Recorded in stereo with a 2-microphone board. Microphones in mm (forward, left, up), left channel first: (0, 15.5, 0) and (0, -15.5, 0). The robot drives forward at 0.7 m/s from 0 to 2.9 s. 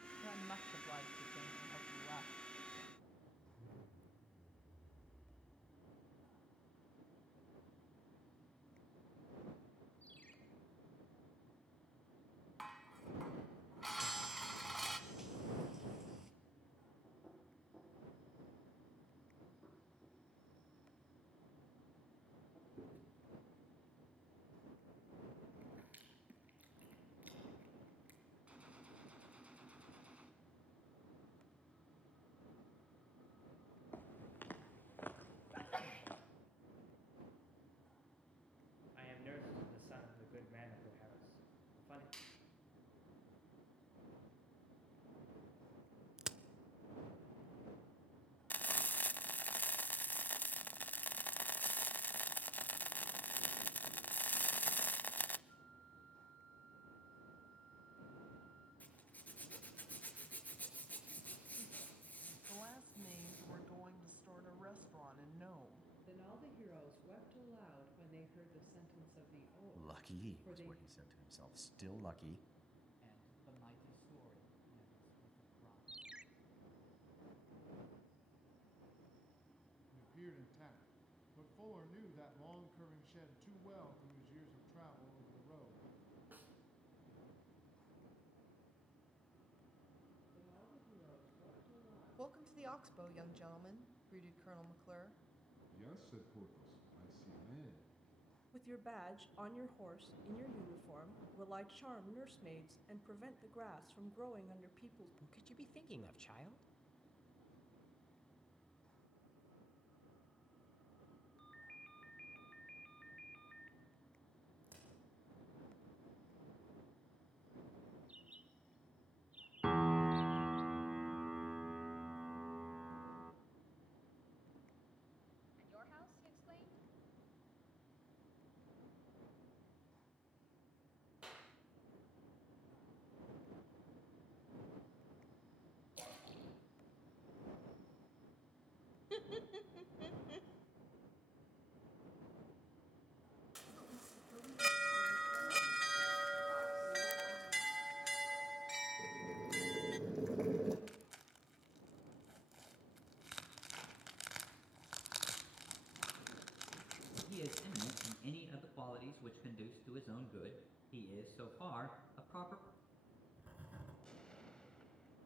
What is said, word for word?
I must have liked the thinking of left. Son of the good man of the house. Funny. The last names were going to start a restaurant in Nome. Then all the heroes wept aloud when they heard the sentence of the oath. Lucky was what he said to himself. Still lucky. And the mighty sword ends with a cry. He appeared intact, but Fuller knew that long curving shed too well through his years of travel over the road. Then all the heroes wept aloud. Welcome to the Oxbow, young gentlemen, greeted Colonel McClure. Yes, said Porthos. I see a man. With your badge, on your horse, in your uniform, will I charm nursemaids and prevent the grass from growing under people's... What could you be thinking of, child? He is eminent in any of the qualities which conduce to his own good. He is, so far, a proper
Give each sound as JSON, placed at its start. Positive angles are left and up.
{"t": 0.2, "sound": "a woman speaking", "side_deg": 40, "distance_m": 1.8}
{"t": 3.4, "sound": "a zipper", "side_deg": 55, "distance_m": 4.0}
{"t": 10.0, "sound": "a ringtone", "side_deg": 60, "distance_m": 3.5}
{"t": 12.6, "sound": "dishes clattering", "side_deg": 5, "distance_m": 1.8}
{"t": 14.0, "sound": "a chime", "side_deg": -10, "distance_m": 2.5}
{"t": 17.0, "sound": "knocking", "side_deg": -15, "distance_m": 8.5}
{"t": 22.8, "sound": "chewing", "side_deg": -60, "distance_m": 4.5}
{"t": 28.5, "sound": "a gunshot", "side_deg": -40, "distance_m": 2.5}
{"t": 33.9, "sound": "footsteps", "side_deg": 80, "distance_m": 3.0}
{"t": 35.5, "sound": "a sneeze", "side_deg": 40, "distance_m": 1.9}
{"t": 39.0, "sound": "a man speaking", "side_deg": -50, "distance_m": 5.0}
{"t": 42.1, "sound": "a finger snap", "side_deg": 20, "distance_m": 2.0}
{"t": 46.2, "sound": "a crack", "side_deg": -20, "distance_m": 0.5}
{"t": 48.5, "sound": "frying", "side_deg": 70, "distance_m": 0.6}
{"t": 55.5, "sound": "a flute", "side_deg": 60, "distance_m": 6.0}
{"t": 58.8, "sound": "a zipper", "side_deg": 50, "distance_m": 6.0}
{"t": 62.5, "sound": "a woman speaking", "side_deg": -45, "distance_m": 1.9}
{"t": 66.1, "sound": "a woman speaking", "side_deg": -45, "distance_m": 5.5}
{"t": 69.7, "sound": "a man speaking", "side_deg": -5, "distance_m": 1.7}
{"t": 73.0, "sound": "a man speaking", "side_deg": 45, "distance_m": 2.5}
{"t": 75.9, "sound": "a ringtone", "side_deg": -25, "distance_m": 0.7}
{"t": 79.9, "sound": "a man speaking", "side_deg": 0, "distance_m": 1.8}
{"t": 86.3, "sound": "a snare drum", "side_deg": -70, "distance_m": 3.5}
{"t": 90.3, "sound": "a woman speaking", "side_deg": -45, "distance_m": 7.0}
{"t": 92.2, "sound": "a woman speaking", "side_deg": -25, "distance_m": 1.5}
{"t": 95.7, "sound": "a man speaking", "side_deg": -10, "distance_m": 3.0}
{"t": 98.5, "sound": "a woman speaking", "side_deg": 5, "distance_m": 1.6}
{"t": 105.2, "sound": "a woman speaking", "side_deg": 25, "distance_m": 1.2}
{"t": 111.4, "sound": "a ringtone", "side_deg": 25, "distance_m": 2.0}
{"t": 114.6, "sound": "a crack", "side_deg": -85, "distance_m": 9.0}
{"t": 118.1, "sound": "a bird", "side_deg": -40, "distance_m": 1.3}
{"t": 119.6, "sound": "a piano", "side_deg": -15, "distance_m": 1.1}
{"t": 125.6, "sound": "a woman speaking", "side_deg": -35, "distance_m": 2.0}
{"t": 131.2, "sound": "a clap", "side_deg": -35, "distance_m": 7.5}
{"t": 136.0, "sound": "a splash", "side_deg": -55, "distance_m": 6.5}
{"t": 139.1, "sound": "laughter", "side_deg": 25, "distance_m": 1.3}
{"t": 143.6, "sound": "a chime", "side_deg": -10, "distance_m": 0.6}
{"t": 149.0, "sound": "boiling", "side_deg": -10, "distance_m": 4.0}
{"t": 150.9, "sound": "tearing paper", "side_deg": -5, "distance_m": 2.0}
{"t": 157.1, "sound": "a man speaking", "side_deg": 50, "distance_m": 3.5}
{"t": 162.7, "sound": "writing", "side_deg": -55, "distance_m": 4.5}
{"t": 164.0, "sound": "an explosion", "side_deg": 25, "distance_m": 1.3}